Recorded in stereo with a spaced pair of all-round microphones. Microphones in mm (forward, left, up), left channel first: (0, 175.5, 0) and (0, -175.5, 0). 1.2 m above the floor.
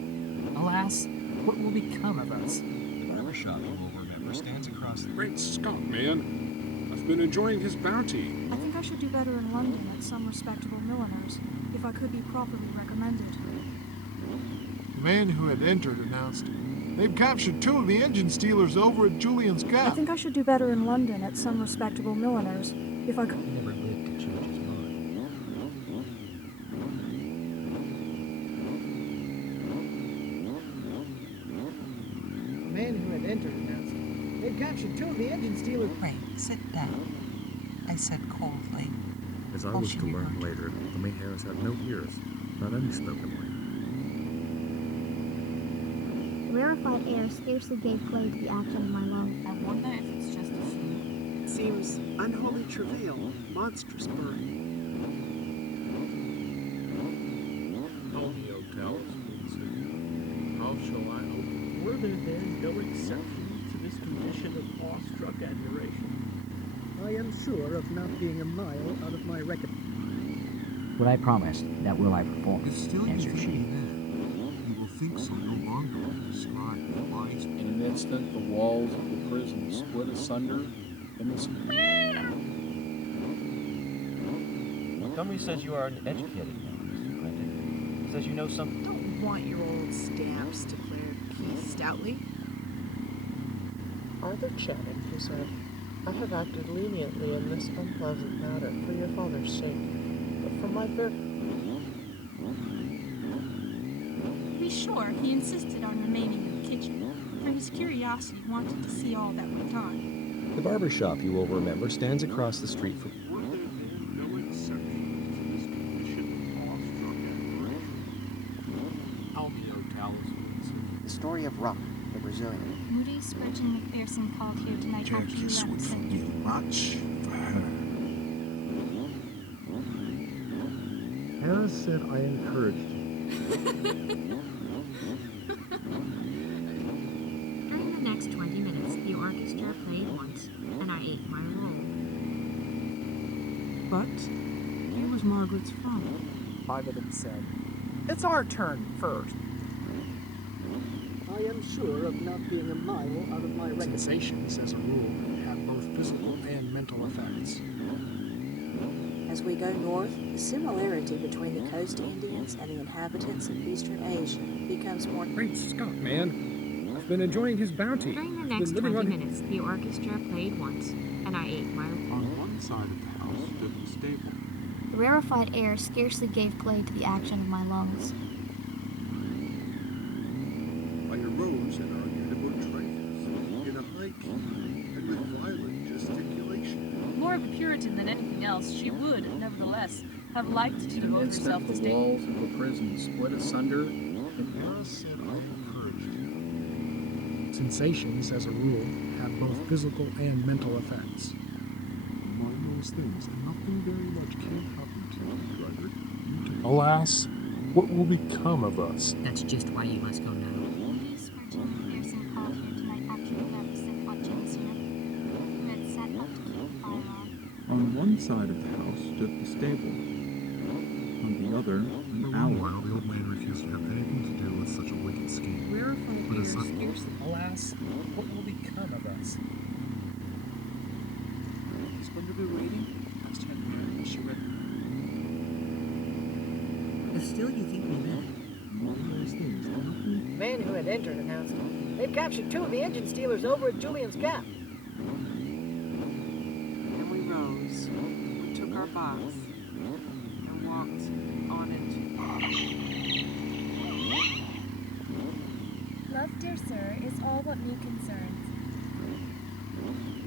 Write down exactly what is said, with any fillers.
Alas, what will become of us? Our shop, you will remember, stands across the... Great Scott, man! I've been enjoying his bounty. I think I should do better in London at some respectable milliners, if I could be properly recommended. The man who had entered announced, "They've captured two of the engine stealers over at Julian's Gap." I think I should do better in London at some respectable milliners, if I could... He never lived to change his mind. The man who had entered announced, "They've captured two of the engine stealers." Pray, sit down, I said coldly. As I was to learn later, the Mayhares had no ears, not any spoken language. The rarefied air scarcely gave play to the action in my lungs. I wonder if it's just a flu. It seems unholy travail, monstrous burning. Tonio tells me, how shall I open? Were there then no exception to this condition of awestruck admiration? I am sure of not being a mile out of my reckoning. What I promised, that will I perform, answered she. You will think so no longer when described the lies. In an instant, the walls of the prison split asunder, and this... Montgomery says you are an educated man, Mister Quentin. He says you know something. Don't want your old stamps, declared Keith stoutly. Arthur Channing, he said, I have acted leniently in this unpleasant matter for your father's sake, but for my very... To be sure, he insisted on remaining in the kitchen, for his curiosity wanted to see all that went on. The barber shop, you will remember, stands across the street from... Were there then no exception to this condition of awestruck admiration? Almio tells the story of Rock, the Brazilian. Moody, Spurgeon, McPherson called here tonight after you left. Would forgive much for her. Harris said I encouraged you. During the next twenty minutes, the orchestra played once, and I ate my roll. But here was Margaret's father. Margaret said, "It's our turn first." I am sure of not being a mile out of my reckoning. Sensations, as a rule, have both physical and mental effects. As we go north, the similarity between the coast Indians and the inhabitants of Eastern Asia becomes more... Great Scott, man! I've been enjoying his bounty. During the next twenty minutes, the orchestra played once, and I ate my... On one side of the house stood the stable. The rarefied air scarcely gave play to the action of my lungs. Rose and argued about trifles in a high key and with violent gesticulation. More of a Puritan than anything else, she would, nevertheless, have liked to devote herself to state. The walls of the prison split asunder, and Harris said I encouraged you. Sensations, as a rule, have both physical and mental effects. Among those things, nothing very much can happen to you, Frederick. Alas, what will become of us? That's just why you must go now. On one side of the house stood the stable. On the other, an owl. While the old man refused to have anything to do with such a wicked scheme. Where from here scarcely. Alas, what will become of us? Is Glinda waiting? asked Henrietta as she read. But still you think me mad? All those things, nothing. The man who had entered announced, "They've captured two of the engine stealers over at Julian's Gap." Rose, we took our box and walked on into... Love, dear sir, is all what me concerns.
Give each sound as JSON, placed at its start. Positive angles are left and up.
{"t": 0.6, "sound": "a man speaking", "side_deg": -75}
{"t": 3.0, "sound": "a man speaking", "side_deg": 65}
{"t": 5.2, "sound": "a man speaking", "side_deg": -40}
{"t": 8.5, "sound": "a woman speaking", "side_deg": -55}
{"t": 15.0, "sound": "a man speaking", "side_deg": -70}
{"t": 19.9, "sound": "a woman speaking", "side_deg": 5}
{"t": 23.5, "sound": "a man speaking", "side_deg": -45}
{"t": 32.7, "sound": "a man speaking", "side_deg": -25}
{"t": 36.0, "sound": "a woman speaking", "side_deg": -70}
{"t": 39.5, "sound": "a man speaking", "side_deg": 10}
{"t": 46.5, "sound": "a woman speaking", "side_deg": -45}
{"t": 49.5, "sound": "a woman speaking", "side_deg": -85}
{"t": 51.5, "sound": "a woman speaking", "side_deg": -45}
{"t": 58.1, "sound": "a man speaking", "side_deg": -45}
{"t": 61.7, "sound": "a man speaking", "side_deg": 35}
{"t": 67.0, "sound": "a man speaking", "side_deg": 10}
{"t": 71.0, "sound": "a man speaking", "side_deg": -70}
{"t": 72.6, "sound": "a man speaking", "side_deg": -85}
{"t": 77.6, "sound": "a man speaking", "side_deg": 20}
{"t": 81.7, "sound": "a cat meowing", "side_deg": 25}
{"t": 85.0, "sound": "a man speaking", "side_deg": -5}
{"t": 88.8, "sound": "a woman speaking", "side_deg": -50}
{"t": 94.2, "sound": "a woman speaking", "side_deg": 15}
{"t": 104.5, "sound": "a woman speaking", "side_deg": 65}
{"t": 110.6, "sound": "a man speaking", "side_deg": 10}
{"t": 113.2, "sound": "a man speaking", "side_deg": -75}
{"t": 119.3, "sound": "a man speaking", "side_deg": 85}
{"t": 121.0, "sound": "a man speaking", "side_deg": 10}
{"t": 122.9, "sound": "a woman speaking", "side_deg": 75}
{"t": 125.0, "sound": "a man speaking", "side_deg": -70}
{"t": 131.4, "sound": "a man speaking", "side_deg": -50}
{"t": 133.3, "sound": "laughter", "side_deg": -40}
{"t": 137.7, "sound": "a woman speaking", "side_deg": -55}
{"t": 143.9, "sound": "a woman speaking", "side_deg": 60}
{"t": 146.7, "sound": "a woman speaking", "side_deg": 5}
{"t": 151.3, "sound": "a man speaking", "side_deg": -10}
{"t": 153.8, "sound": "a man speaking", "side_deg": -90}
{"t": 159.3, "sound": "a woman speaking", "side_deg": -10}
{"t": 165.4, "sound": "a man speaking", "side_deg": -5}
{"t": 168.1, "sound": "a woman speaking", "side_deg": 0}
{"t": 172.1, "sound": "a man speaking", "side_deg": -65}
{"t": 174.9, "sound": "a woman speaking", "side_deg": -55}
{"t": 181.1, "sound": "a man speaking", "side_deg": -35}
{"t": 187.2, "sound": "a woman speaking", "side_deg": 75}
{"t": 190.9, "sound": "a man speaking", "side_deg": -45}
{"t": 194.6, "sound": "a man speaking", "side_deg": 80}
{"t": 197.5, "sound": "a man speaking", "side_deg": -50}
{"t": 202.2, "sound": "a man speaking", "side_deg": 50}
{"t": 206.6, "sound": "a man speaking", "side_deg": 15}
{"t": 209.2, "sound": "a man speaking", "side_deg": 85}
{"t": 210.8, "sound": "a woman speaking", "side_deg": -60}
{"t": 217.7, "sound": "a man speaking", "side_deg": -35}
{"t": 222.2, "sound": "a man speaking", "side_deg": 55}
{"t": 225.6, "sound": "a woman speaking", "side_deg": -50}
{"t": 227.2, "sound": "a man speaking", "side_deg": -25}
{"t": 232.0, "sound": "a woman speaking", "side_deg": 50}
{"t": 237.1, "sound": "a man speaking", "side_deg": 40}
{"t": 238.7, "sound": "a man speaking", "side_deg": 45}
{"t": 240.3, "sound": "a man speaking", "side_deg": 5}
{"t": 247.0, "sound": "a woman speaking", "side_deg": -60}
{"t": 252.2, "sound": "a bird", "side_deg": 85}
{"t": 256.1, "sound": "a woman speaking", "side_deg": 25}